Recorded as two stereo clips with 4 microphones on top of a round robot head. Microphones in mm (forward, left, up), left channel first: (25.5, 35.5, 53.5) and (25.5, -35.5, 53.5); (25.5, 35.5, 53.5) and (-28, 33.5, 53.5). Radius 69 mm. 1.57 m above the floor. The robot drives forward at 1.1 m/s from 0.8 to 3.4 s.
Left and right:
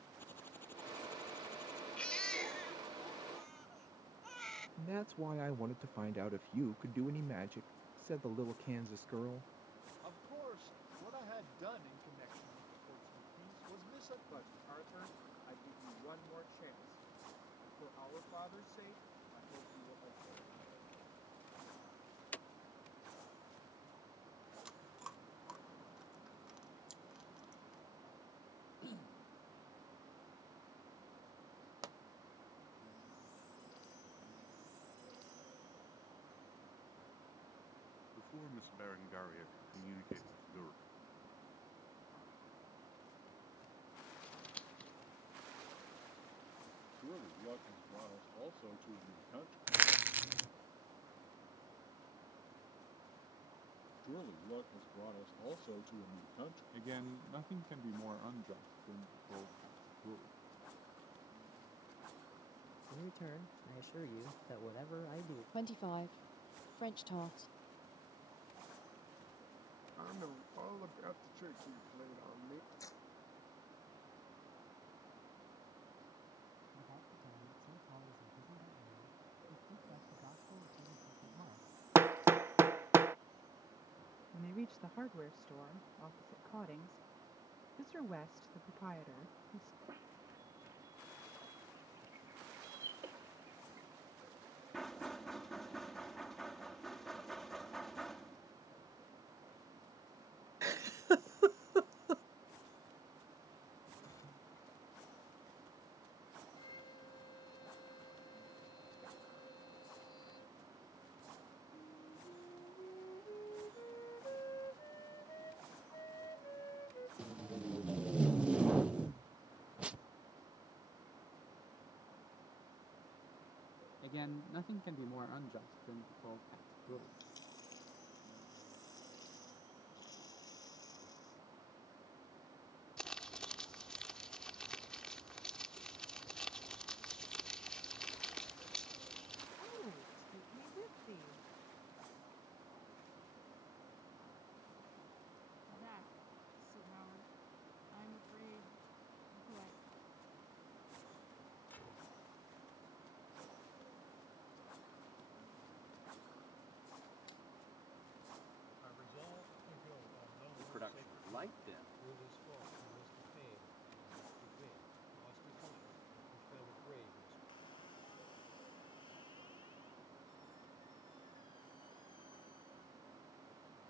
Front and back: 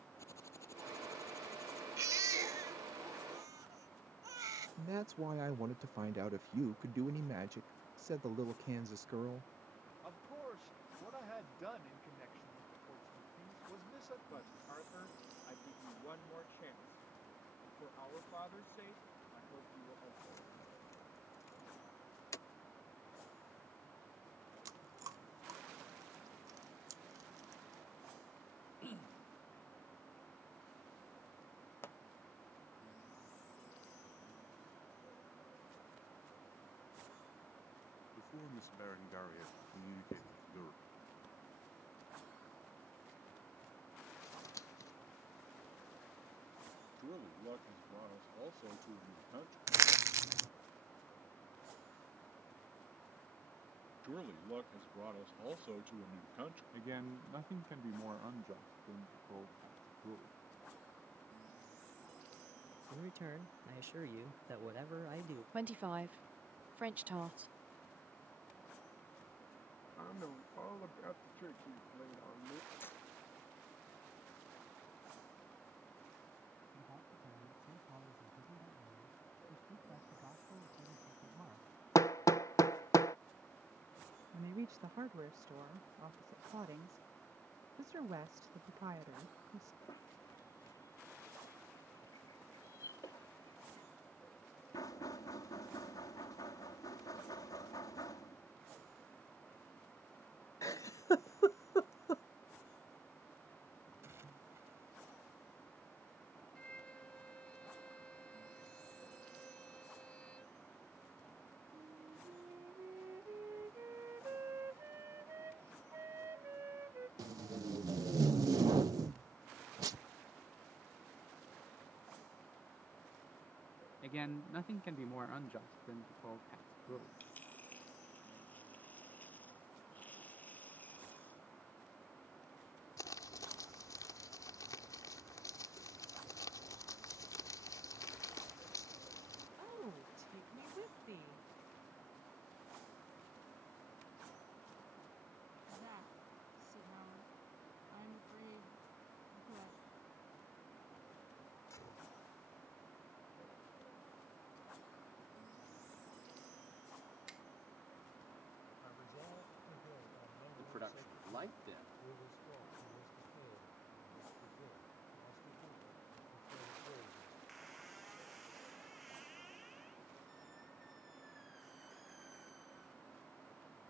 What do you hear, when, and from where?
0.2 s typing on a keyboard: 30° left
2.0 s a baby crying: 170° left; by 4.7 s 175° left
4.8 s a man speaking: 160° right
10.0 s a man speaking: 90° right
14.3 s a woman speaking: 45° left
20.3 s keys jangling: 20° left
24.6 s chewing: 175° right
28.8 s throat clearing: 55° left
31.8 s a pop: 55° right
38.1 s a man speaking: 30° left
39.7 s writing: 50° right
44.2 s scissors: 15° left
47.0 s a man speaking: 165° right
49.7 s crushing: 155° right
54.0 s a man speaking: 120° left
56.7 s a man speaking: 130° right
62.9 s a man speaking: 145° left
65.5 s a woman speaking: 120° left
70.0 s a man speaking: 65° right
72.7 s tearing paper: 50° left
76.7 s a man speaking: 105° right
82.0 s hammering: 35° right
84.3 s a woman speaking: 175° left
89.8 s a squeak: 50° right
94.7 s knocking: 5° left
100.6 s a giggle: 45° right
104.0 s a splash: 145° left
106.5 s a violin: 70° left
111.7 s a flute: 140° left
117.2 s tape being pulled: 170° right
124.0 s a man speaking: 65° left
127.2 s a dropped coin: 60° left
133.0 s crumpling: 10° left
139.6 s a woman speaking: 150° left
145.7 s a woman speaking: 150° right
151.7 s a gunshot: 25° left
157.3 s a finger snap: 105° left
158.8 s a man speaking: 25° left
160.6 s a man speaking: 155° right
162.0 s a man speaking: 5° left
167.5 s a squeak: 90° left